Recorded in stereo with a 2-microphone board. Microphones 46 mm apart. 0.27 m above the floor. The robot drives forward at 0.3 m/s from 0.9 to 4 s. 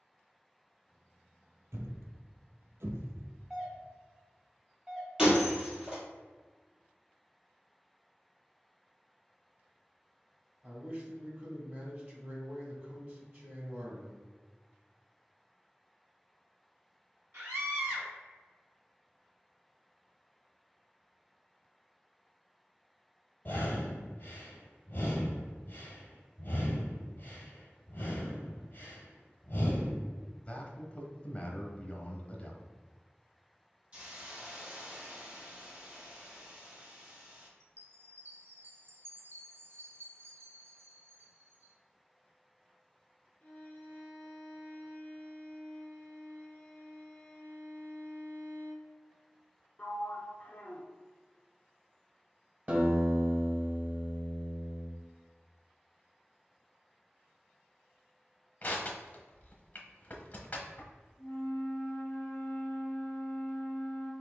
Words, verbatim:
I wish that we could have managed to bring away the Khonsa Chang army. That will put the matter beyond a doubt.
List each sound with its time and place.
1.7 s a thud: 70° right (ahead or behind), 0.6 m; by 3.4 s 55° right (ahead or behind), 0.7 m
3.5 s a doorbell: 10° right (ahead or behind), 1.4 m
5.2 s breaking glass: 15° right (ahead or behind), 1.7 m
10.6 s a man speaking: 45° right (ahead or behind), 1.7 m
17.3 s a scream: 60° right (ahead or behind), 2.0 m
23.4 s breathing: 40° left (ahead or behind), 1.6 m
30.4 s a man speaking: 25° left (ahead or behind), 1.1 m
33.9 s a hiss: 30° right (ahead or behind), 1.2 m
37.6 s a chime: 60° right (ahead or behind), 0.7 m
43.4 s a violin: 30° left (ahead or behind), 1.1 m
49.8 s a sliding door: 30° left (ahead or behind), 0.6 m
52.7 s a guitar: 35° right (ahead or behind), 1.3 m
58.6 s crushing: 35° left (ahead or behind), 1.0 m
61.2 s a flute: 50° left (ahead or behind), 1.8 m